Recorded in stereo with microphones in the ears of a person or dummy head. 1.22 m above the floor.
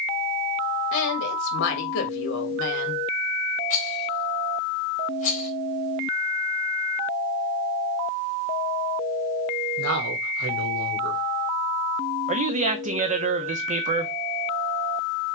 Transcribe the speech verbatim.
And it's mighty good of you, old man. Now I no longer. Are you the acting editor of this paper?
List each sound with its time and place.
0.9 s a woman speaking: 65° left (ahead or behind), 1.5 m
3.7 s a rattle: 35° left (ahead or behind), 1.1 m
9.8 s a man speaking: 75° right (ahead or behind), 2 m
12.3 s a woman speaking: 35° right (ahead or behind), 0.7 m